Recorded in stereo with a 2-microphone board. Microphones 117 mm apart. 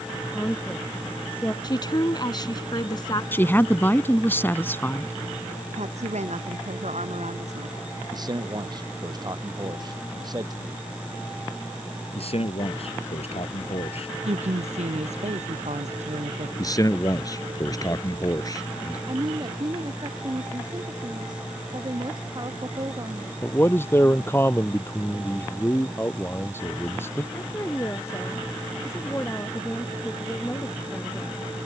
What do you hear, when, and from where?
0.3 s a woman speaking: 15° left (ahead or behind)
1.6 s a woman speaking: 40° left (ahead or behind)
3.3 s a woman speaking: 20° left (ahead or behind)
5.8 s a woman speaking: 75° right (ahead or behind)
8.1 s a man speaking: 35° right (ahead or behind)
12.2 s a man speaking: 60° left (ahead or behind)
14.2 s a woman speaking: 75° right (ahead or behind)
16.6 s a man speaking: 30° left (ahead or behind)
19.1 s a woman speaking: 40° right (ahead or behind)
23.4 s a man speaking: 20° left (ahead or behind)
27.3 s a woman speaking: 20° left (ahead or behind)